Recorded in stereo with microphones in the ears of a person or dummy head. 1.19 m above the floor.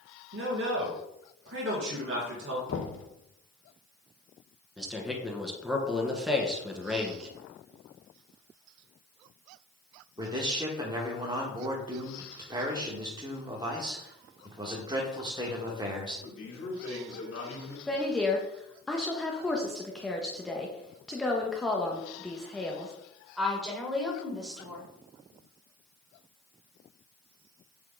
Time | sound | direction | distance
0.3 | a man speaking | 70° right (ahead or behind) | 1.7 m
2.7 | knocking | 75° left (ahead or behind) | 1.1 m
4.8 | a man speaking | 5° right (ahead or behind) | 1.0 m
10.2 | a man speaking | 30° right (ahead or behind) | 1.5 m
16.2 | a man speaking | 80° left | 3 m
17.9 | a woman speaking | 10° left (ahead or behind) | 0.8 m
23.4 | a woman speaking | 5° right (ahead or behind) | 1.4 m